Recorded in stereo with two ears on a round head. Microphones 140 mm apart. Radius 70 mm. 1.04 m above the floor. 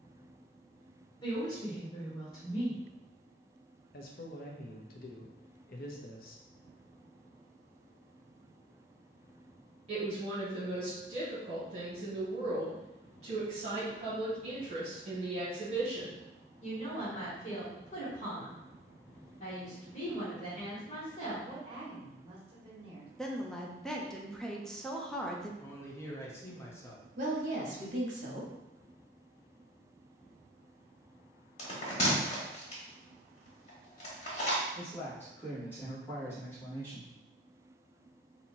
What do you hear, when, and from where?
1.2 s a woman speaking: 25° left (ahead or behind), 1.8 m
3.9 s a man speaking: 60° left (ahead or behind), 0.7 m
9.9 s a woman speaking: 45° right (ahead or behind), 1.6 m
16.6 s a woman speaking: 40° left (ahead or behind), 1.6 m
21.4 s a woman speaking: 35° right (ahead or behind), 1.3 m
23.2 s a woman speaking: 5° left (ahead or behind), 0.6 m
25.6 s a man speaking: 15° left (ahead or behind), 0.8 m
27.2 s a woman speaking: 50° right (ahead or behind), 1.2 m
31.6 s a bell: 45° left (ahead or behind), 1.4 m
34.8 s a man speaking: 15° left (ahead or behind), 1.8 m